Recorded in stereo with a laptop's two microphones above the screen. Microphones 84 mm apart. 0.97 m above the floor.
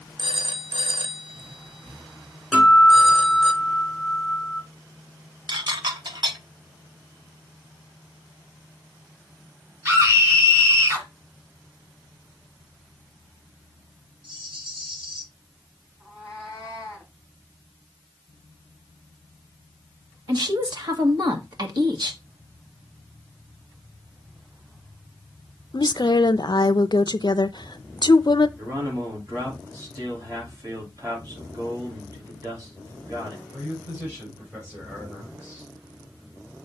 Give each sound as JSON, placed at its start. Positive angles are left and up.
{"t": 0.2, "sound": "a phone ringing", "side_deg": -75, "distance_m": 0.7}
{"t": 2.5, "sound": "a guitar", "side_deg": -15, "distance_m": 4.0}
{"t": 5.5, "sound": "dishes clattering", "side_deg": -60, "distance_m": 1.1}
{"t": 9.8, "sound": "a scream", "side_deg": -35, "distance_m": 2.0}
{"t": 14.2, "sound": "a rattle", "side_deg": -75, "distance_m": 2.0}
{"t": 16.0, "sound": "a cat meowing", "side_deg": -10, "distance_m": 4.5}
{"t": 20.3, "sound": "a woman speaking", "side_deg": -55, "distance_m": 1.5}
{"t": 25.7, "sound": "a woman speaking", "side_deg": 60, "distance_m": 0.5}
{"t": 28.6, "sound": "a man speaking", "side_deg": -40, "distance_m": 2.5}
{"t": 33.5, "sound": "a man speaking", "side_deg": -25, "distance_m": 3.0}